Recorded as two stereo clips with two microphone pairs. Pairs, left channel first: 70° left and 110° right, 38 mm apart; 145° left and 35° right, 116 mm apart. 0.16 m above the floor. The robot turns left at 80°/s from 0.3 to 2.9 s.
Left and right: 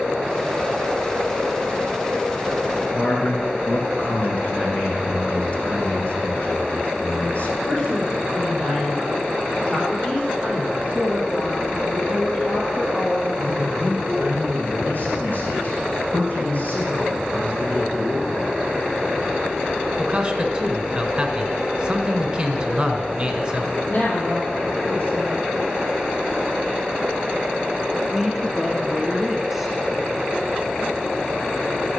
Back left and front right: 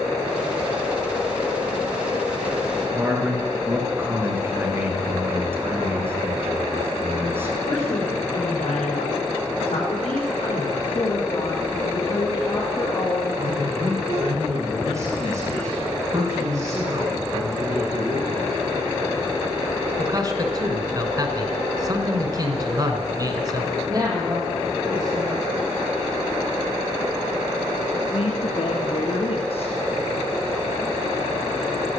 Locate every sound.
2.9 s a man speaking: 30° left, 2 m
7.7 s a man speaking: 125° left, 4.5 m
10.8 s a woman speaking: 105° left, 4.5 m
13.4 s a man speaking: 25° left, 6.5 m
20.0 s a man speaking: 60° right, 1.4 m
23.9 s a woman speaking: 20° left, 5 m
28.1 s a woman speaking: 165° left, 3.5 m